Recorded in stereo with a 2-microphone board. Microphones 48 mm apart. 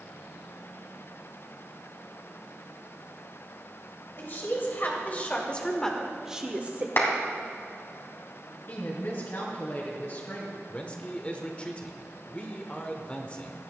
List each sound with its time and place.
4.2 s a woman speaking: 50° left (ahead or behind), 3 m; by 6.9 s 40° right (ahead or behind), 1.4 m
7.0 s a clap: 55° left (ahead or behind), 2 m
8.7 s a woman speaking: 55° left (ahead or behind), 2.5 m
10.7 s a man speaking: 25° left (ahead or behind), 1.3 m